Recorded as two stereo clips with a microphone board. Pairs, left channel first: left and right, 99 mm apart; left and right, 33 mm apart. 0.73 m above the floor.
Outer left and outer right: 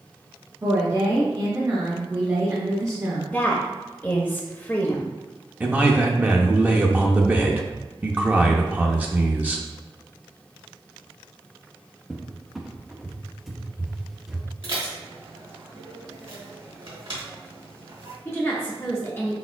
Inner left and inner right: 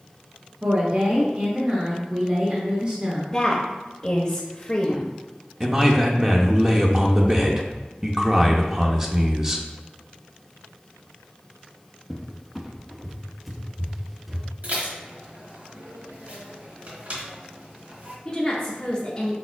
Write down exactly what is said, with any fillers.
For a day and a night we lay under the snow. That is freedom. Am I that man who lay upon the bed? He cried upon his knees. You do not suppose that any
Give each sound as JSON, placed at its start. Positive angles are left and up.
{"t": 0.6, "sound": "a woman speaking", "side_deg": -30, "distance_m": 1.2}
{"t": 3.3, "sound": "a woman speaking", "side_deg": 20, "distance_m": 0.6}
{"t": 5.6, "sound": "a man speaking", "side_deg": -15, "distance_m": 0.5}
{"t": 12.1, "sound": "a cupboard door", "side_deg": -5, "distance_m": 0.5}
{"t": 14.6, "sound": "dishes clattering", "side_deg": -60, "distance_m": 1.6}
{"t": 18.2, "sound": "a woman speaking", "side_deg": 25, "distance_m": 0.9}